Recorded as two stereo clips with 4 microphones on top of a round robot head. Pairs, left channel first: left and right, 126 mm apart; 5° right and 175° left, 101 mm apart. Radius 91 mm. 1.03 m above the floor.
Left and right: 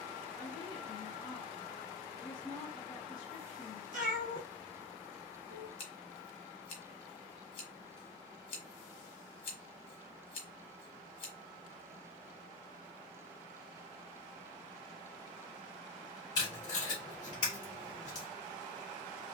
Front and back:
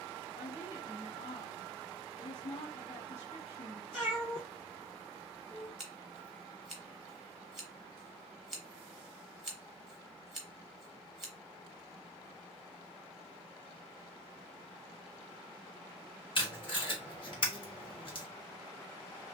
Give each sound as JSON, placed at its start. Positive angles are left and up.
{"t": 0.3, "sound": "a woman speaking", "azimuth_deg": 10, "distance_m": 1.6}
{"t": 3.9, "sound": "a cat meowing", "azimuth_deg": -60, "distance_m": 1.5}
{"t": 5.8, "sound": "scissors", "azimuth_deg": 90, "distance_m": 1.0}
{"t": 16.4, "sound": "tape being pulled", "azimuth_deg": 25, "distance_m": 1.2}